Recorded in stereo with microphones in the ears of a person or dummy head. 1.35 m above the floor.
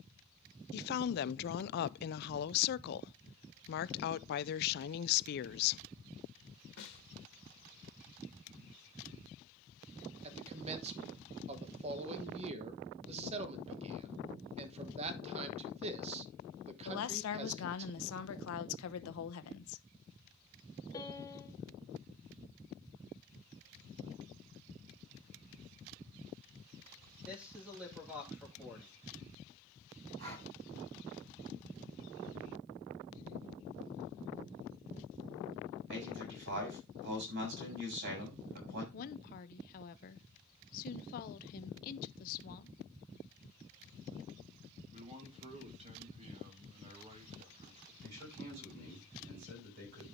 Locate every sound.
0.7 s a woman speaking: 55° left (ahead or behind), 0.5 m
6.8 s a snare drum: 55° left (ahead or behind), 1.5 m
10.2 s a man speaking: 35° right (ahead or behind), 1.3 m
16.9 s a woman speaking: 80° left, 0.9 m
20.9 s a piano: 25° left (ahead or behind), 0.9 m
27.2 s a man speaking: 5° right (ahead or behind), 2 m
30.2 s breathing: 65° right (ahead or behind), 6.5 m
35.9 s a man speaking: 55° right (ahead or behind), 7 m
38.9 s a woman speaking: 45° left (ahead or behind), 0.7 m
44.9 s a man speaking: 30° right (ahead or behind), 2 m
48.0 s a man speaking: 55° right (ahead or behind), 7 m